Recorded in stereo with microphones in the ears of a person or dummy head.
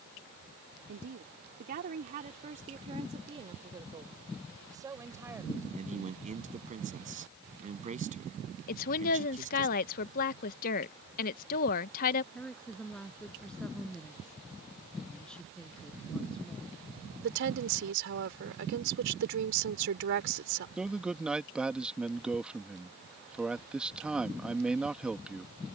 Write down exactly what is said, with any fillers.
Indeed, the gathering had at first the appearance of being political. So entirely. Then he went into the princess and embraced her. Its windows and, and skylights were black with dirt, and its door tied up. Paroxysm lasted for several minutes, and then she fainted once more. The tendencies, however, against which the dream censor directs itself. Go the good knight bade his men go from him, for at this time I may not help you.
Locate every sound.
0.9 s a woman speaking: 70° right (ahead or behind); by 5.7 s 10° right (ahead or behind)
5.8 s a man speaking: 40° right (ahead or behind)
8.7 s a woman speaking: 50° left (ahead or behind)
12.3 s a woman speaking: 5° left (ahead or behind)
17.2 s a woman speaking: 70° right (ahead or behind)
20.8 s a man speaking: 5° right (ahead or behind)